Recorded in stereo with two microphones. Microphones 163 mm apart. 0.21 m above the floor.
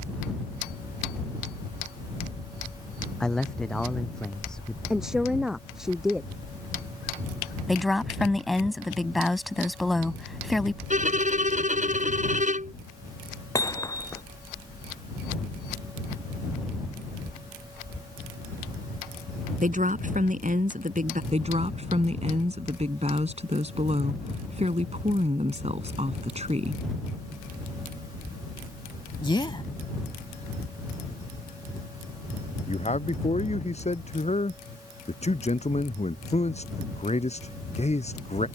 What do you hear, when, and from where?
3.2 s a man speaking: 5° left (ahead or behind)
4.9 s a woman speaking: 5° right (ahead or behind)
7.7 s a woman speaking: centre (ahead or behind)
10.9 s a violin: 50° right (ahead or behind)
13.6 s hammering: 20° left (ahead or behind)
19.6 s a woman speaking: 55° right (ahead or behind)
21.3 s a woman speaking: 45° right (ahead or behind)
29.2 s a man speaking: 30° left (ahead or behind)
32.7 s a man speaking: 40° left (ahead or behind)